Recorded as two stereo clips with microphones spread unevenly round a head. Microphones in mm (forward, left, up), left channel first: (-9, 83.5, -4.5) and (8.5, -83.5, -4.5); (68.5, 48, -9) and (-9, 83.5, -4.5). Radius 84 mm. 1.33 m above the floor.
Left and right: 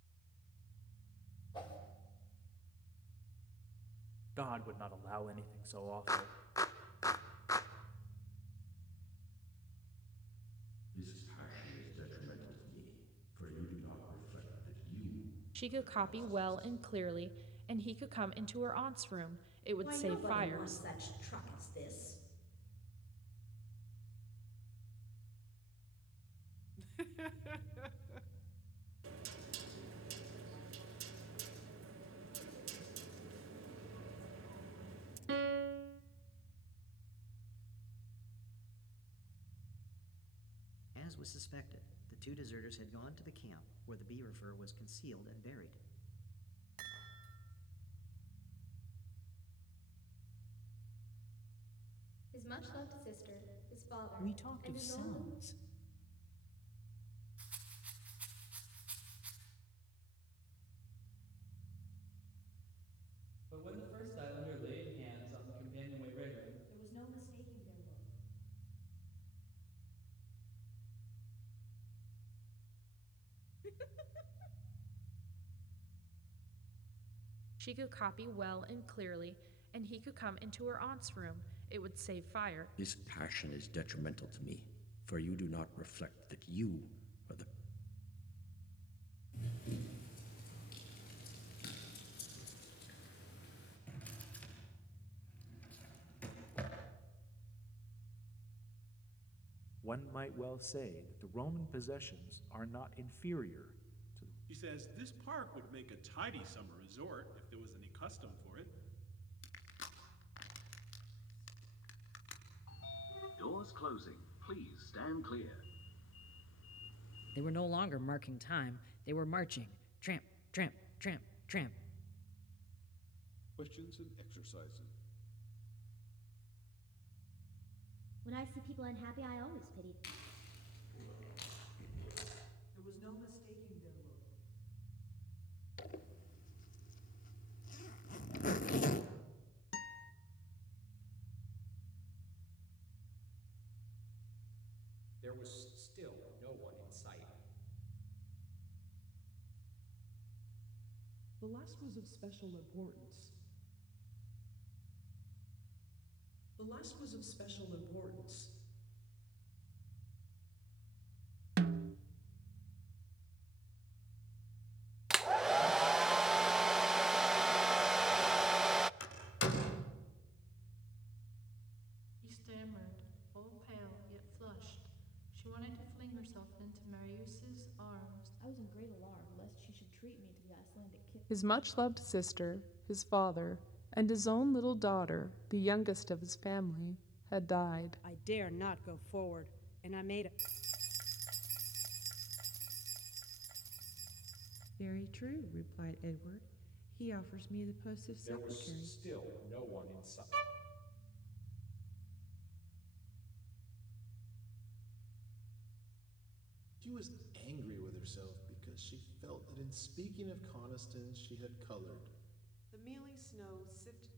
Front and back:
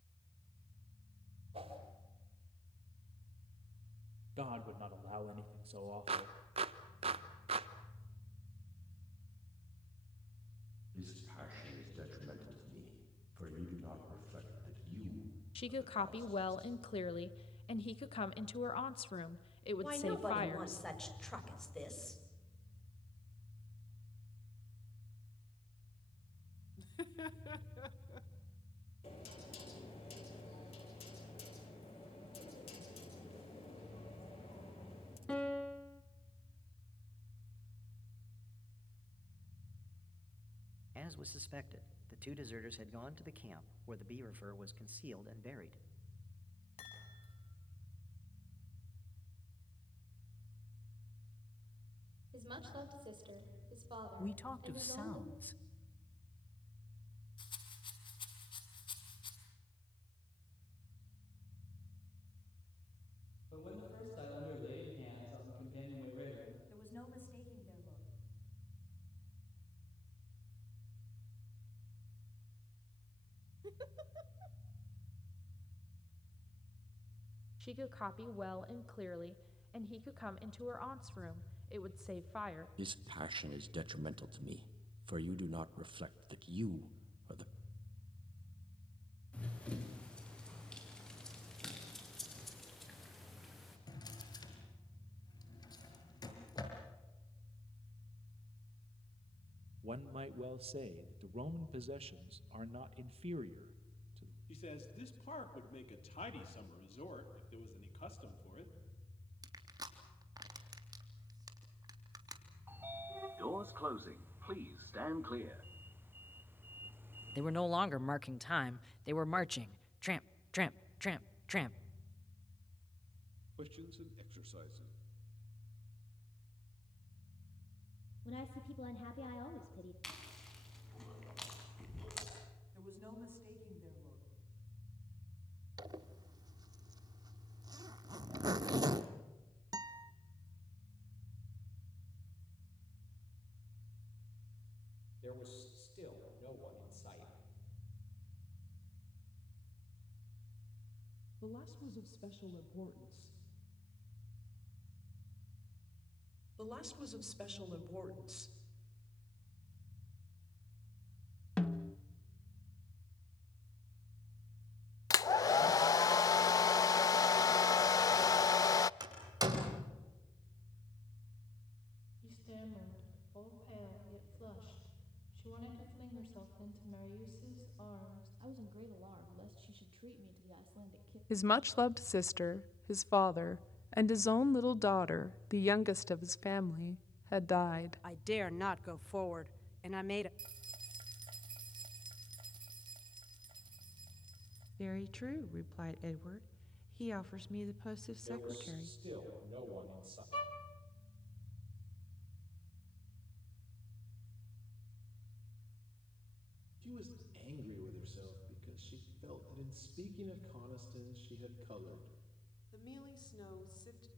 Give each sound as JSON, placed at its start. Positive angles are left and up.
{"t": 1.5, "sound": "a whoosh", "azimuth_deg": 160, "distance_m": 6.0}
{"t": 4.4, "sound": "a man speaking", "azimuth_deg": -165, "distance_m": 2.5}
{"t": 6.1, "sound": "a clap", "azimuth_deg": 170, "distance_m": 1.0}
{"t": 10.9, "sound": "a man speaking", "azimuth_deg": 80, "distance_m": 9.5}
{"t": 15.6, "sound": "a woman speaking", "azimuth_deg": -25, "distance_m": 1.4}
{"t": 19.8, "sound": "a woman speaking", "azimuth_deg": 60, "distance_m": 7.0}
{"t": 26.8, "sound": "laughter", "azimuth_deg": 10, "distance_m": 1.7}
{"t": 29.0, "sound": "knocking", "azimuth_deg": -75, "distance_m": 6.0}
{"t": 35.3, "sound": "a piano", "azimuth_deg": -110, "distance_m": 1.7}
{"t": 41.0, "sound": "a man speaking", "azimuth_deg": 85, "distance_m": 1.4}
{"t": 46.8, "sound": "a chime", "azimuth_deg": -45, "distance_m": 7.0}
{"t": 52.3, "sound": "a woman speaking", "azimuth_deg": 135, "distance_m": 5.0}
{"t": 54.2, "sound": "a man speaking", "azimuth_deg": 45, "distance_m": 1.4}
{"t": 57.4, "sound": "a rattle", "azimuth_deg": 0, "distance_m": 6.0}
{"t": 63.5, "sound": "a man speaking", "azimuth_deg": -35, "distance_m": 9.0}
{"t": 66.7, "sound": "a woman speaking", "azimuth_deg": 40, "distance_m": 8.0}
{"t": 73.6, "sound": "a giggle", "azimuth_deg": 125, "distance_m": 1.0}
{"t": 77.6, "sound": "a woman speaking", "azimuth_deg": -115, "distance_m": 1.2}
{"t": 82.8, "sound": "a man speaking", "azimuth_deg": 135, "distance_m": 1.0}
{"t": 89.3, "sound": "running footsteps", "azimuth_deg": 50, "distance_m": 7.0}
{"t": 93.9, "sound": "a drawer", "azimuth_deg": 15, "distance_m": 6.0}
{"t": 99.8, "sound": "a man speaking", "azimuth_deg": 175, "distance_m": 1.5}
{"t": 104.5, "sound": "a man speaking", "azimuth_deg": -65, "distance_m": 3.0}
{"t": 109.4, "sound": "crushing", "azimuth_deg": 115, "distance_m": 3.5}
{"t": 112.7, "sound": "a sliding door", "azimuth_deg": 90, "distance_m": 0.7}
{"t": 117.3, "sound": "a man speaking", "azimuth_deg": 60, "distance_m": 0.6}
{"t": 123.6, "sound": "a man speaking", "azimuth_deg": 155, "distance_m": 1.9}
{"t": 128.2, "sound": "a woman speaking", "azimuth_deg": -55, "distance_m": 1.9}
{"t": 130.0, "sound": "chewing", "azimuth_deg": 60, "distance_m": 8.5}
{"t": 132.7, "sound": "a woman speaking", "azimuth_deg": 90, "distance_m": 9.5}
{"t": 135.8, "sound": "a zipper", "azimuth_deg": 130, "distance_m": 1.3}
{"t": 139.7, "sound": "a guitar", "azimuth_deg": 110, "distance_m": 1.3}
{"t": 145.2, "sound": "a man speaking", "azimuth_deg": -55, "distance_m": 5.0}
{"t": 151.4, "sound": "a woman speaking", "azimuth_deg": -40, "distance_m": 2.0}
{"t": 156.6, "sound": "a woman speaking", "azimuth_deg": 70, "distance_m": 5.0}
{"t": 161.6, "sound": "a snare drum", "azimuth_deg": -110, "distance_m": 0.7}
{"t": 165.1, "sound": "a hair dryer", "azimuth_deg": 0, "distance_m": 0.5}
{"t": 169.0, "sound": "a door slam", "azimuth_deg": 115, "distance_m": 5.5}
{"t": 172.2, "sound": "a woman speaking", "azimuth_deg": -85, "distance_m": 5.0}
{"t": 178.4, "sound": "a woman speaking", "azimuth_deg": 145, "distance_m": 2.0}
{"t": 181.3, "sound": "a woman speaking", "azimuth_deg": 25, "distance_m": 0.6}
{"t": 188.0, "sound": "a woman speaking", "azimuth_deg": 65, "distance_m": 0.5}
{"t": 190.4, "sound": "keys jangling", "azimuth_deg": -155, "distance_m": 1.4}
{"t": 194.8, "sound": "a woman speaking", "azimuth_deg": 60, "distance_m": 1.0}
{"t": 198.2, "sound": "a man speaking", "azimuth_deg": 140, "distance_m": 6.5}
{"t": 200.3, "sound": "a violin", "azimuth_deg": -75, "distance_m": 1.8}
{"t": 206.8, "sound": "a man speaking", "azimuth_deg": -150, "distance_m": 3.5}
{"t": 212.7, "sound": "a woman speaking", "azimuth_deg": 10, "distance_m": 4.0}